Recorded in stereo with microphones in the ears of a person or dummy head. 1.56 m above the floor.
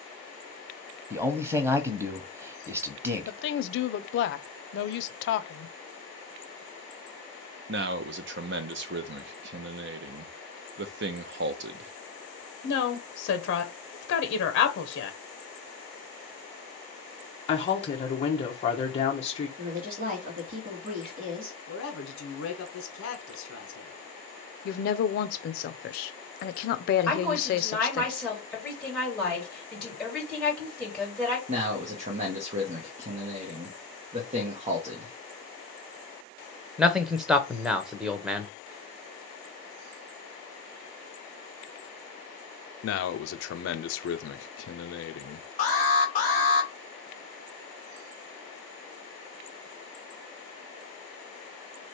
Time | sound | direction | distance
1.1 | a man speaking | 15° right (ahead or behind) | 0.8 m
3.3 | a woman speaking | 65° left (ahead or behind) | 0.6 m
7.7 | a man speaking | 60° right (ahead or behind) | 0.5 m
12.6 | a woman speaking | 65° left (ahead or behind) | 0.9 m
17.5 | a woman speaking | 30° left (ahead or behind) | 1.0 m
19.6 | a woman speaking | 50° right (ahead or behind) | 1.7 m
21.7 | a man speaking | 65° left (ahead or behind) | 1.5 m
24.6 | a woman speaking | 50° left (ahead or behind) | 0.5 m
27.1 | a woman speaking | centre (ahead or behind) | 2.5 m
31.5 | a man speaking | 35° right (ahead or behind) | 0.9 m
36.8 | a man speaking | 5° right (ahead or behind) | 0.5 m
42.8 | a man speaking | 60° left (ahead or behind) | 0.5 m
45.6 | an alarm | 35° left (ahead or behind) | 1.5 m